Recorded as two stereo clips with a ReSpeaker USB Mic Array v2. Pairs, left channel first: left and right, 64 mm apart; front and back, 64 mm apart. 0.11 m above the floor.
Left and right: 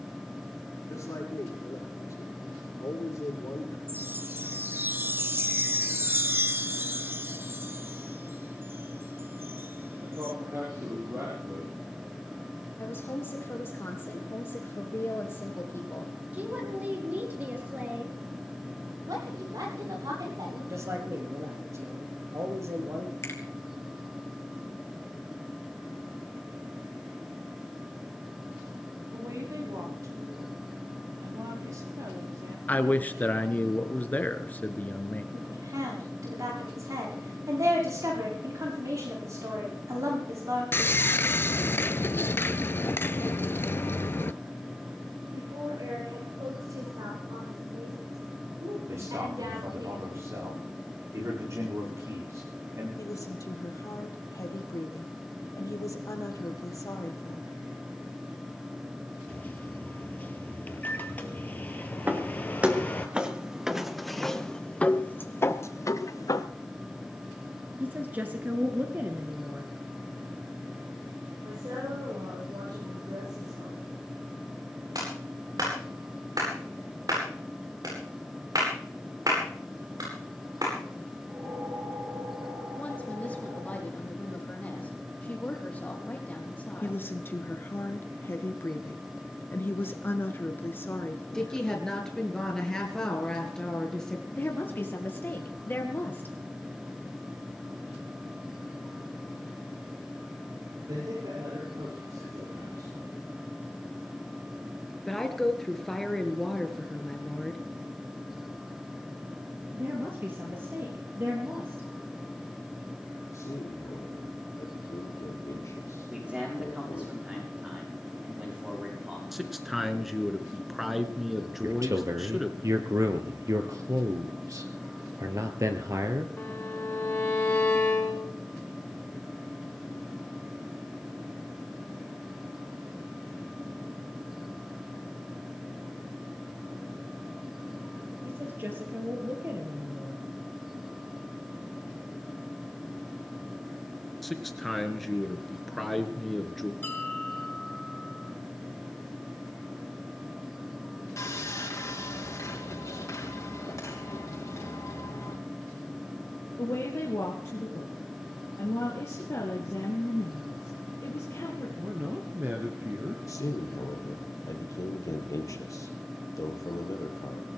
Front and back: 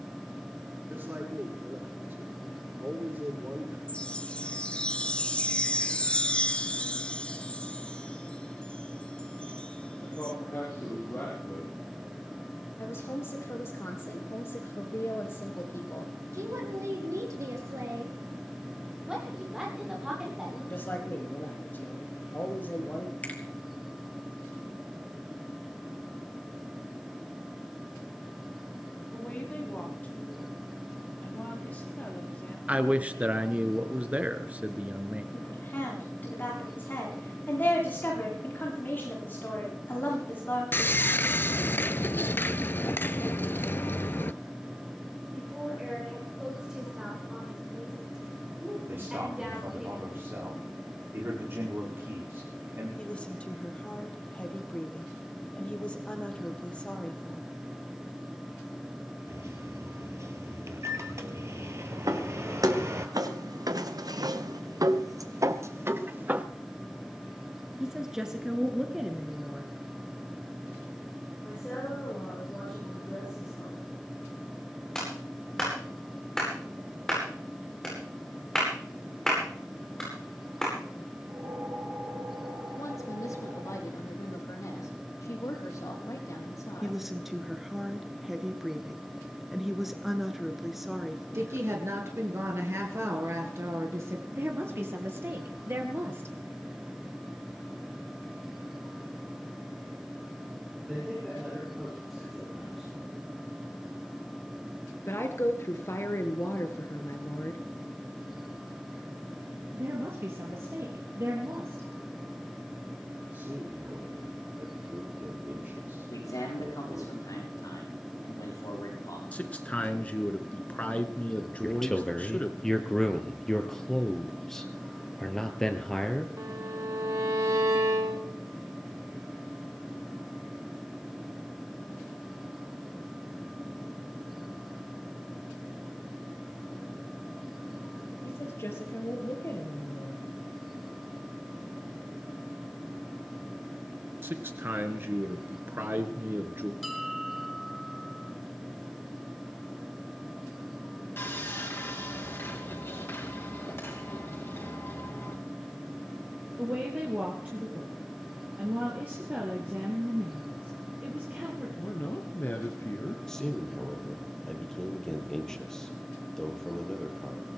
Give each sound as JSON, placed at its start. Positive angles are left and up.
{"t": 0.9, "sound": "a man speaking", "azimuth_deg": 125, "distance_m": 8.0}
{"t": 3.9, "sound": "a chime", "azimuth_deg": -65, "distance_m": 0.5}
{"t": 10.0, "sound": "a man speaking", "azimuth_deg": -50, "distance_m": 4.0}
{"t": 12.8, "sound": "a woman speaking", "azimuth_deg": 45, "distance_m": 4.0}
{"t": 16.3, "sound": "a woman speaking", "azimuth_deg": -150, "distance_m": 5.0}
{"t": 19.1, "sound": "a woman speaking", "azimuth_deg": -105, "distance_m": 8.5}
{"t": 20.7, "sound": "a man speaking", "azimuth_deg": -55, "distance_m": 3.5}
{"t": 23.2, "sound": "a finger snap", "azimuth_deg": 60, "distance_m": 2.5}
{"t": 29.1, "sound": "a woman speaking", "azimuth_deg": -65, "distance_m": 4.5}
{"t": 32.7, "sound": "a man speaking", "azimuth_deg": 130, "distance_m": 1.2}
{"t": 35.3, "sound": "a woman speaking", "azimuth_deg": -60, "distance_m": 8.0}
{"t": 40.7, "sound": "sawing", "azimuth_deg": 45, "distance_m": 0.5}
{"t": 45.3, "sound": "a woman speaking", "azimuth_deg": -100, "distance_m": 9.5}
{"t": 48.9, "sound": "a man speaking", "azimuth_deg": -130, "distance_m": 7.5}
{"t": 53.0, "sound": "a woman speaking", "azimuth_deg": 70, "distance_m": 2.5}
{"t": 59.3, "sound": "a microwave", "azimuth_deg": 150, "distance_m": 1.6}
{"t": 62.1, "sound": "footsteps", "azimuth_deg": -155, "distance_m": 2.5}
{"t": 67.8, "sound": "a woman speaking", "azimuth_deg": -110, "distance_m": 1.4}
{"t": 71.4, "sound": "a woman speaking", "azimuth_deg": -70, "distance_m": 9.0}
{"t": 75.0, "sound": "a clap", "azimuth_deg": -85, "distance_m": 9.5}
{"t": 81.3, "sound": "a whoosh", "azimuth_deg": -140, "distance_m": 5.0}
{"t": 82.8, "sound": "a woman speaking", "azimuth_deg": 25, "distance_m": 5.0}
{"t": 86.8, "sound": "a woman speaking", "azimuth_deg": 95, "distance_m": 1.3}
{"t": 91.3, "sound": "a woman speaking", "azimuth_deg": 165, "distance_m": 2.0}
{"t": 94.3, "sound": "a woman speaking", "azimuth_deg": 140, "distance_m": 2.5}
{"t": 100.9, "sound": "a man speaking", "azimuth_deg": -90, "distance_m": 8.0}
{"t": 105.1, "sound": "a woman speaking", "azimuth_deg": 10, "distance_m": 1.9}
{"t": 109.7, "sound": "a woman speaking", "azimuth_deg": -140, "distance_m": 3.0}
{"t": 113.3, "sound": "a man speaking", "azimuth_deg": 110, "distance_m": 6.0}
{"t": 116.1, "sound": "a man speaking", "azimuth_deg": -20, "distance_m": 7.0}
{"t": 119.3, "sound": "a man speaking", "azimuth_deg": -10, "distance_m": 1.4}
{"t": 121.6, "sound": "a man speaking", "azimuth_deg": -80, "distance_m": 1.9}
{"t": 126.4, "sound": "a violin", "azimuth_deg": 145, "distance_m": 1.6}
{"t": 138.2, "sound": "a woman speaking", "azimuth_deg": -40, "distance_m": 2.5}
{"t": 144.2, "sound": "a man speaking", "azimuth_deg": 175, "distance_m": 1.8}
{"t": 146.8, "sound": "a bell", "azimuth_deg": 90, "distance_m": 1.5}
{"t": 151.2, "sound": "sawing", "azimuth_deg": 50, "distance_m": 4.0}
{"t": 156.6, "sound": "a woman speaking", "azimuth_deg": 120, "distance_m": 2.5}
{"t": 161.8, "sound": "a man speaking", "azimuth_deg": -45, "distance_m": 1.9}
{"t": 163.3, "sound": "a man speaking", "azimuth_deg": 80, "distance_m": 2.5}